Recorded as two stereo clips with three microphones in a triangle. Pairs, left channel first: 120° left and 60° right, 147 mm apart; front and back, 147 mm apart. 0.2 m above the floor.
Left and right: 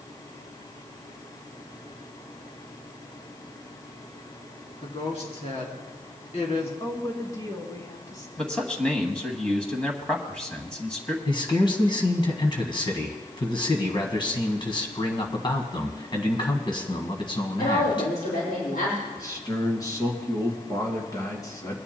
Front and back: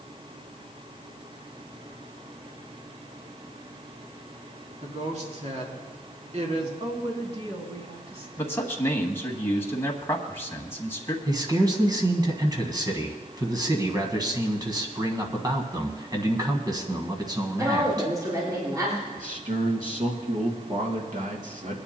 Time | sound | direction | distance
4.8 | a woman speaking | 150° left | 2.5 m
6.8 | a woman speaking | 170° left | 1.9 m
8.4 | a man speaking | 45° left | 1.4 m
11.2 | a man speaking | 140° left | 1.4 m
17.6 | a woman speaking | 115° left | 6 m
19.2 | a man speaking | straight behind | 2.5 m